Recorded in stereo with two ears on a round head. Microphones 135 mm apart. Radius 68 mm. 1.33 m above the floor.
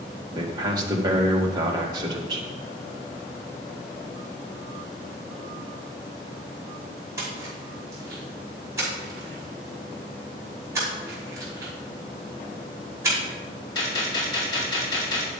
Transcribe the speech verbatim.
They passed the barrier without accident.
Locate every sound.
0.3 s a man speaking: 30° right (ahead or behind), 1.8 m
7.2 s a splash: 20° right (ahead or behind), 5 m
13.8 s a gunshot: 25° left (ahead or behind), 4 m